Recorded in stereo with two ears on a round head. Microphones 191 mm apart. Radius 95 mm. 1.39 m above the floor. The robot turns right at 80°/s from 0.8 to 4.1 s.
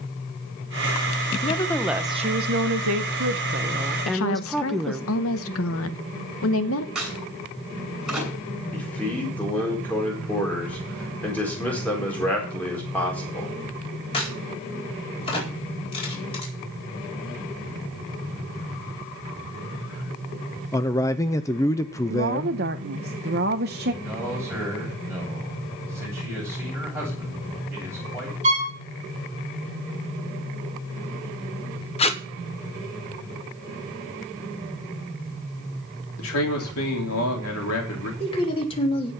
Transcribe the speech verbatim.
Nevertheless, she was known as a good player and was popular. Was almost gone when they met. You feed the linen-coated porters and dismiss them as rapidly as possible. On arriving at the Rue de Prouvaire... Through all the darkness, through all the shit... No, sir, no. Since she has seen her husband, it is quite... The train was speeding along at a rapid rate. You could have eternal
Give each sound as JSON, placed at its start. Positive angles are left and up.
{"t": 1.4, "sound": "a woman speaking", "azimuth_deg": 145, "distance_m": 1.0}
{"t": 4.0, "sound": "a woman speaking", "side_deg": 65, "distance_m": 1.1}
{"t": 7.0, "sound": "a crack", "side_deg": -5, "distance_m": 7.5}
{"t": 8.7, "sound": "a man speaking", "side_deg": 10, "distance_m": 4.5}
{"t": 14.1, "sound": "a crack", "side_deg": 25, "distance_m": 4.0}
{"t": 20.7, "sound": "a man speaking", "side_deg": 15, "distance_m": 0.6}
{"t": 22.1, "sound": "a woman speaking", "side_deg": -50, "distance_m": 0.8}
{"t": 24.0, "sound": "a man speaking", "side_deg": -10, "distance_m": 8.5}
{"t": 28.4, "sound": "a violin", "side_deg": -35, "distance_m": 5.0}
{"t": 32.0, "sound": "tape being pulled", "side_deg": 30, "distance_m": 1.1}
{"t": 36.2, "sound": "a man speaking", "side_deg": 75, "distance_m": 3.5}
{"t": 38.2, "sound": "a woman speaking", "side_deg": 25, "distance_m": 3.0}